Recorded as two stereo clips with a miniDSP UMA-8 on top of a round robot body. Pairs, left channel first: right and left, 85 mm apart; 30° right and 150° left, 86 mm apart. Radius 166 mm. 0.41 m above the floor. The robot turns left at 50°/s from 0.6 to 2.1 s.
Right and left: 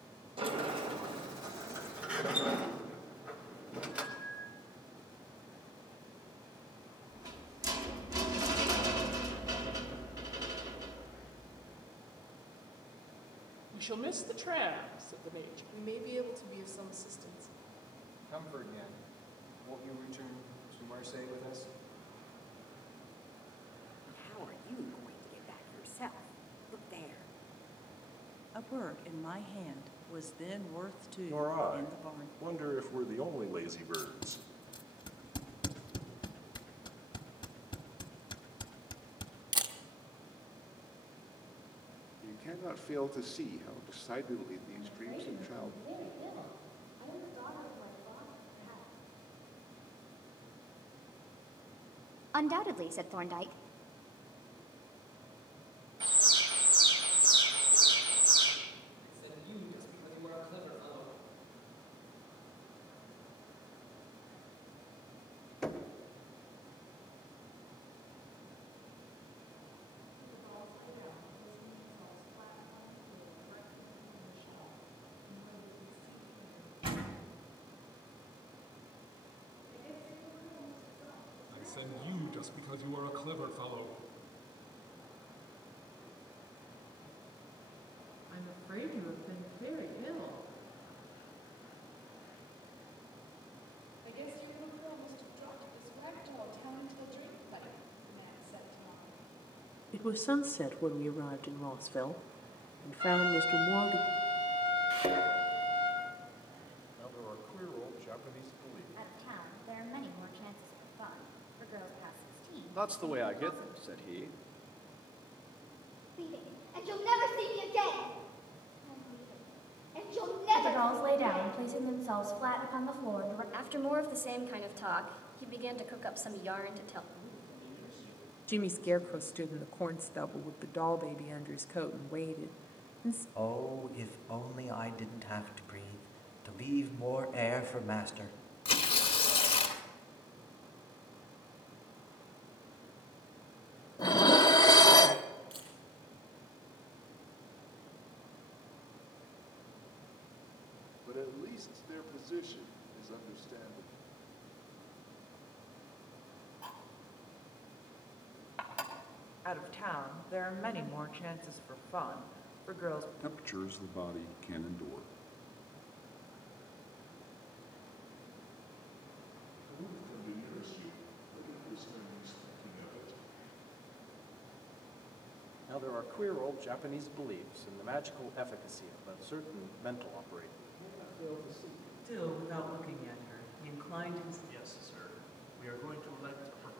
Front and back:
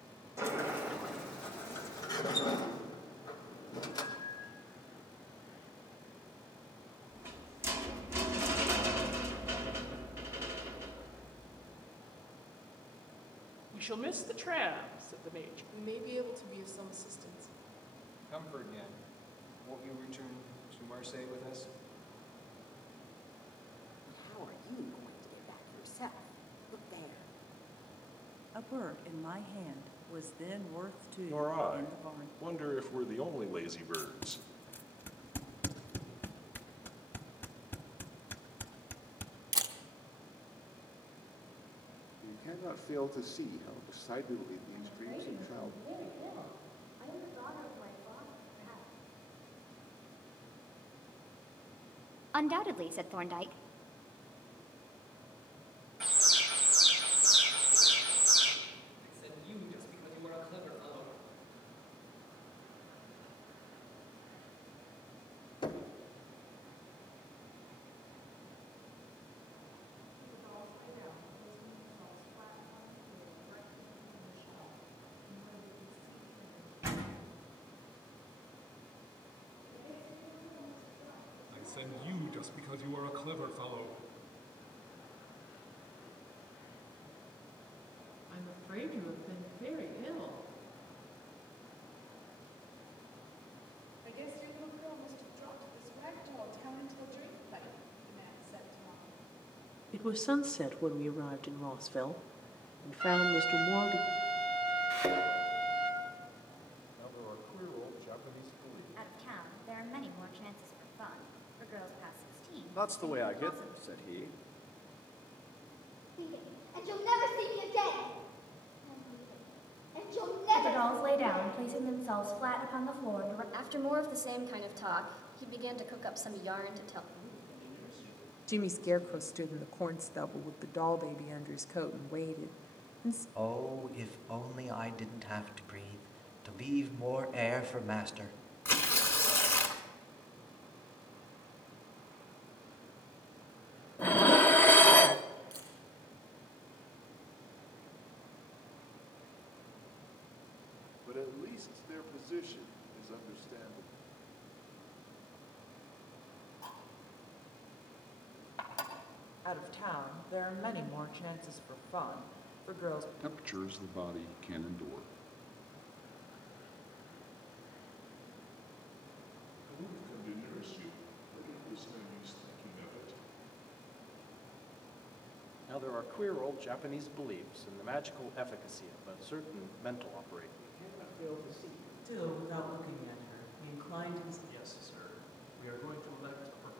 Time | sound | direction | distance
0.4 | a sliding door | 90° left | 1.4 m
7.1 | a rattle | 100° left | 1.8 m
13.7 | a woman speaking | 80° left | 1.6 m
15.7 | a woman speaking | 115° left | 2 m
18.3 | a man speaking | 50° left | 3.5 m
24.1 | a woman speaking | 35° right | 1.2 m
28.5 | a woman speaking | 170° right | 1.0 m
31.3 | a man speaking | 50° left | 1.4 m
33.9 | tape being pulled | 95° right | 1.1 m
39.5 | a camera shutter | 110° left | 1.1 m
42.2 | a man speaking | 5° right | 1.5 m
44.7 | a woman speaking | 105° left | 3 m
47.0 | a woman speaking | 90° left | 5 m
52.3 | a woman speaking | 95° left | 0.9 m
56.0 | an alarm | 65° left | 3 m
59.0 | a man speaking | 60° left | 10 m
65.6 | knocking | 5° right | 1.4 m
70.2 | a woman speaking | 95° left | 6.5 m
76.8 | a door slam | 90° left | 2.5 m
79.7 | a woman speaking | 5° left | 8.5 m
81.5 | a man speaking | 115° left | 2.5 m
88.3 | a woman speaking | 45° left | 6 m
94.0 | a woman speaking | 90° left | 8.5 m
99.9 | a woman speaking | 95° right | 1.0 m
103.0 | a trumpet | 70° left | 6 m
104.9 | a thud | 90° left | 2.5 m
107.0 | a man speaking | straight ahead | 2.5 m
109.0 | a woman speaking | 60° left | 2.5 m
112.8 | a man speaking | 20° left | 1.0 m
116.2 | a shout | 20° left | 2 m
120.5 | a woman speaking | 40° left | 3.5 m
123.5 | a woman speaking | 145° left | 1.6 m
127.1 | a man speaking | 65° left | 7 m
128.5 | a woman speaking | 45° right | 0.8 m
133.3 | a man speaking | 135° right | 1.6 m
138.7 | tearing paper | 100° right | 0.8 m
144.0 | dishes clattering | 90° right | 0.8 m
145.5 | a camera shutter | 105° left | 6.5 m
151.1 | a man speaking | 95° left | 1.8 m
156.6 | cutlery clinking | 15° left | 2 m
159.4 | a woman speaking | 20° right | 1.6 m
163.2 | a man speaking | 140° right | 1.0 m
169.7 | a man speaking | 60° left | 8.5 m
175.7 | a man speaking | 50° left | 1.3 m
180.6 | a man speaking | 75° left | 9 m
182.1 | a woman speaking | 15° left | 7 m
184.5 | a man speaking | 15° left | 4 m